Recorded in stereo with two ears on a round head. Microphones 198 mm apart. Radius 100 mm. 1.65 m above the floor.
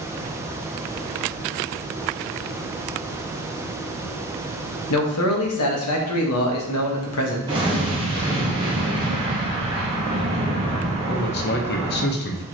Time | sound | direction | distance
4.9 | a man speaking | 70° left (ahead or behind) | 1.2 m
7.5 | an explosion | 20° right (ahead or behind) | 2 m
11.1 | a man speaking | 45° left (ahead or behind) | 0.7 m